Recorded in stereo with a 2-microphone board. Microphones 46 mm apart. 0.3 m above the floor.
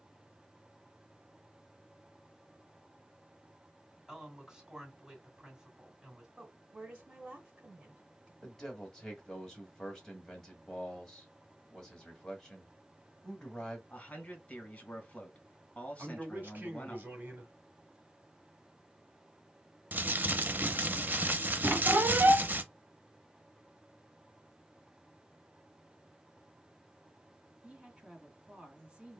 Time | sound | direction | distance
4.1 | a woman speaking | 15° right (ahead or behind) | 2 m
6.4 | a woman speaking | 25° right (ahead or behind) | 2.5 m
8.4 | a man speaking | 10° left (ahead or behind) | 1.6 m
13.9 | a man speaking | 25° left (ahead or behind) | 1.5 m
16.0 | a man speaking | 40° right (ahead or behind) | 2.5 m
19.9 | crumpling | 45° right (ahead or behind) | 0.5 m
21.6 | a squeak | 45° right (ahead or behind) | 1.1 m
27.6 | a woman speaking | 25° right (ahead or behind) | 1.9 m